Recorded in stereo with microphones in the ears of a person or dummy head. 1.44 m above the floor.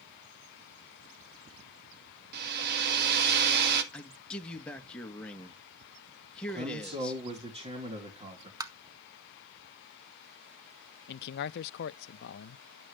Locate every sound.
2.3 s a hair dryer: 55° right (ahead or behind), 1.7 m
3.9 s a man speaking: 10° left (ahead or behind), 1.7 m
6.5 s a man speaking: 35° right (ahead or behind), 3 m
8.6 s tapping: 20° right (ahead or behind), 0.6 m
11.1 s a man speaking: 65° left (ahead or behind), 0.5 m